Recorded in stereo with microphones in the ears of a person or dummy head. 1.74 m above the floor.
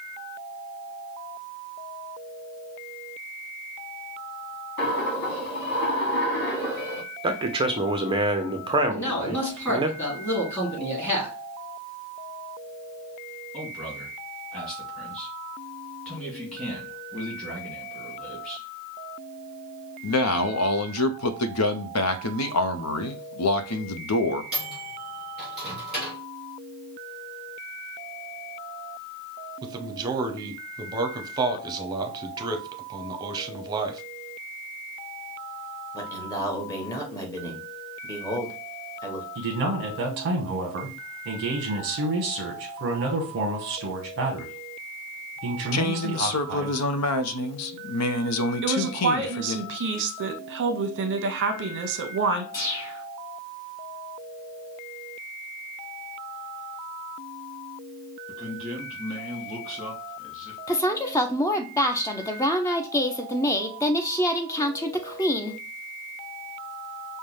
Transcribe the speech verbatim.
Doctor Tressmer was a man in the primal. No, it must part of that little company it had. Oh, brother, asked the prince. Tell me if you can, where the Dragon Emperor lives. Now, Ollinger put the gun back in the armory, locking the door. With the majority, the bark of thought is allowed to drift upon the ocean of life. But an thou obey not my bidding, behold, I will... He did not at that time, however, engage in a serious search for another form of storage battery. Being chained in the circle of his own imaginings, man is only too keen to forget. It was a quietness and peace that held within it a happiness at once. The condemned man looks up as if... Cassandra felt more abashed under the round-eyed gaze of the maid than if she had encountered the queen.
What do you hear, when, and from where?
4.8 s a dropped coin: 50° left (ahead or behind), 1.7 m
7.2 s a man speaking: 20° right (ahead or behind), 0.7 m
8.9 s a man speaking: 5° left (ahead or behind), 3 m
13.5 s a man speaking: centre (ahead or behind), 2 m
20.0 s a man speaking: 75° left (ahead or behind), 0.6 m
24.5 s a microwave: 5° right (ahead or behind), 2 m
29.6 s a man speaking: 25° right (ahead or behind), 0.8 m
35.9 s a man speaking: 10° left (ahead or behind), 1.5 m
39.4 s a man speaking: 45° right (ahead or behind), 0.8 m
45.7 s a man speaking: 80° left, 0.6 m
48.6 s a woman speaking: 55° right (ahead or behind), 0.7 m
52.5 s a whoosh: 15° left (ahead or behind), 3.5 m
58.3 s a man speaking: 5° right (ahead or behind), 2.0 m
60.7 s a woman speaking: 10° left (ahead or behind), 0.7 m